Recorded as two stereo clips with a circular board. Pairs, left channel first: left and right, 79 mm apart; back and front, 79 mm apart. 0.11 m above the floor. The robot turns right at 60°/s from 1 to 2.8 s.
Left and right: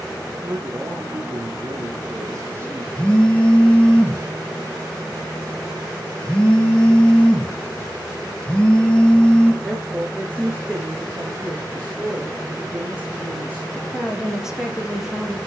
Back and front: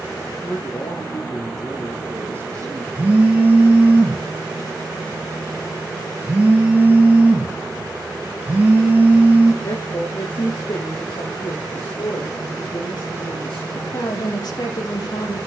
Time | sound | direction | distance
0.3 | a man speaking | 135° right | 3 m
3.0 | a phone buzzing | 35° left | 1.6 m
9.6 | a woman speaking | 160° right | 8 m
13.8 | a woman speaking | 175° right | 3 m